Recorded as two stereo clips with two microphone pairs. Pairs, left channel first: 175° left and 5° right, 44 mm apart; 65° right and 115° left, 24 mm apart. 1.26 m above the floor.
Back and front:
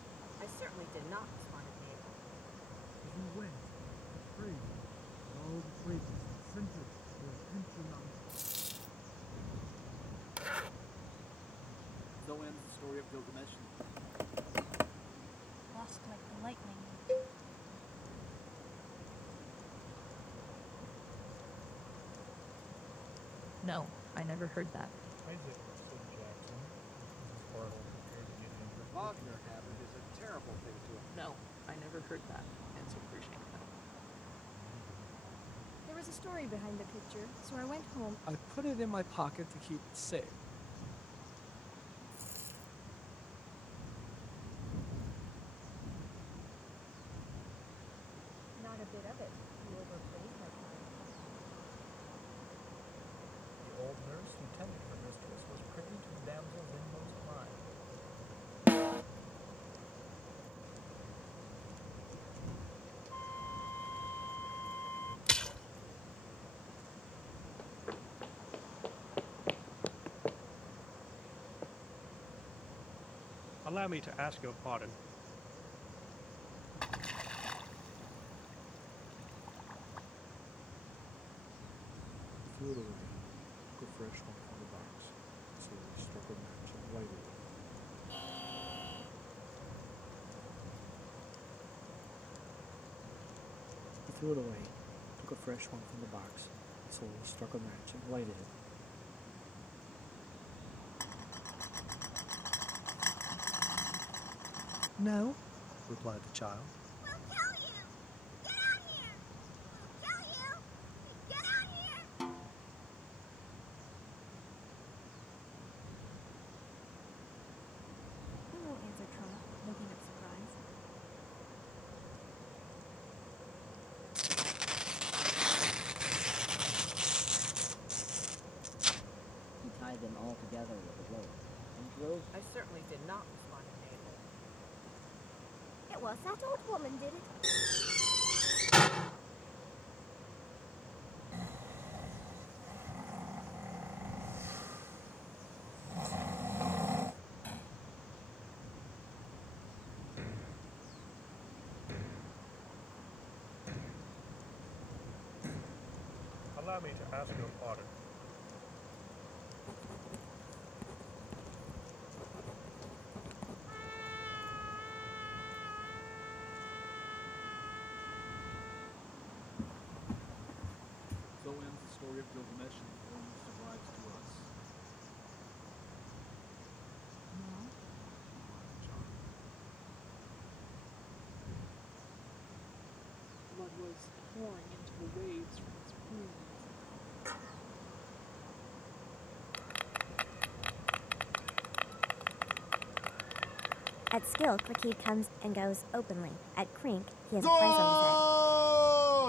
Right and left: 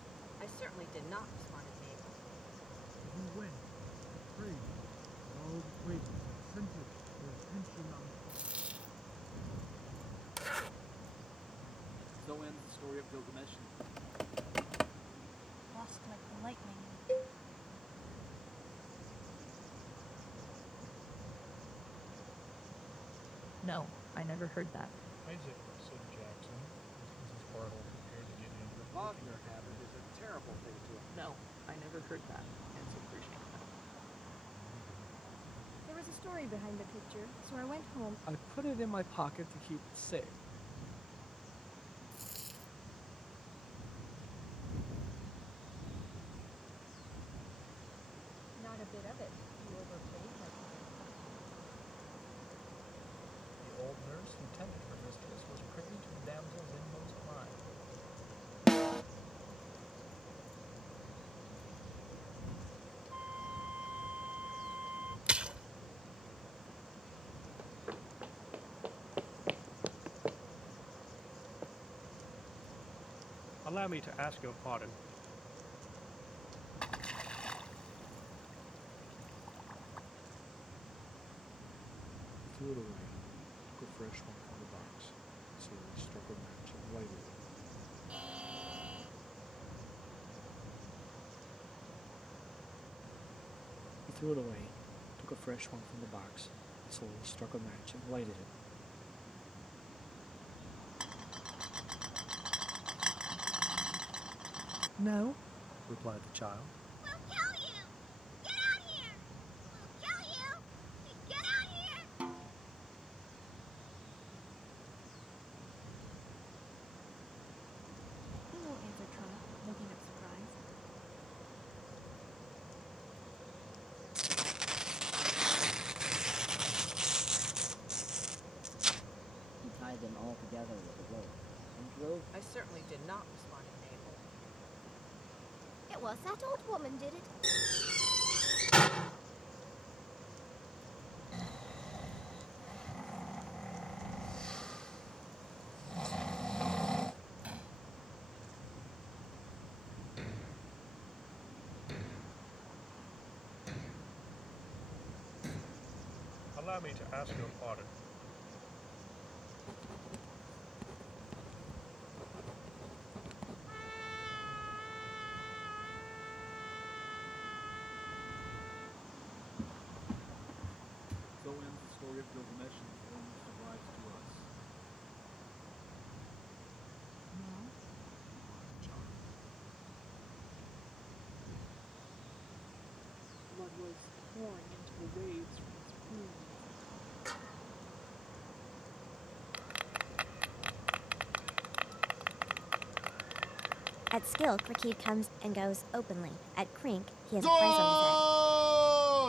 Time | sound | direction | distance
0.4 | a woman speaking | 30° right | ?
3.0 | a man speaking | 155° left | ?
8.3 | a dropped coin | 80° left | ?
10.4 | a zipper | 10° right | ?
12.2 | a man speaking | 140° left | ?
13.8 | typing on a keyboard | straight ahead | ?
15.7 | a woman speaking | 65° left | ?
17.1 | a cowbell | 75° right | ?
23.6 | a woman speaking | 80° right | ?
25.2 | a man speaking | 10° left | ?
28.8 | a man speaking | 65° left | ?
31.1 | a woman speaking | 100° left | ?
34.5 | a man speaking | 10° right | ?
35.9 | a woman speaking | 95° left | ?
38.3 | a man speaking | 95° right | ?
42.1 | a dropped coin | 20° left | ?
48.6 | a woman speaking | 30° right | ?
53.6 | a man speaking | 40° right | ?
58.7 | a snare drum | 15° right | ?
63.1 | a flute | 140° left | ?
65.3 | a splash | 115° left | ?
67.6 | running footsteps | 115° left | ?
73.7 | a man speaking | 75° right | ?
76.8 | a splash | 115° right | ?
82.5 | a man speaking | 25° right | ?
88.1 | a buzzer | 140° left | ?
94.1 | a man speaking | 10° right | ?
101.0 | a rattle | 165° left | ?
105.0 | a man speaking | 105° left | ?
107.0 | a shout | 160° left | ?
112.2 | a snare drum | 85° left | ?
118.5 | a woman speaking | 145° left | ?
124.2 | tearing paper | 65° left | ?
129.6 | a man speaking | 120° left | ?
132.3 | a woman speaking | 40° left | ?
135.9 | a woman speaking | 150° right | ?
137.4 | a door slam | 110° right | ?
141.3 | snoring | 15° right | ?
147.4 | a gunshot | 135° left | ?
150.2 | a thud | 20° left | ?
156.6 | a man speaking | 10° right | ?
159.6 | writing | 160° left | ?
163.7 | a trumpet | 40° left | ?
169.6 | a cupboard door | 160° left | ?
171.4 | a man speaking | 105° left | ?
177.3 | a man speaking | 45° left | ?
183.5 | a woman speaking | 110° left | ?
187.2 | a clap | 20° left | ?
189.5 | a clap | 125° left | ?
194.1 | a woman speaking | 145° right | ?
197.4 | a shout | 175° right | ?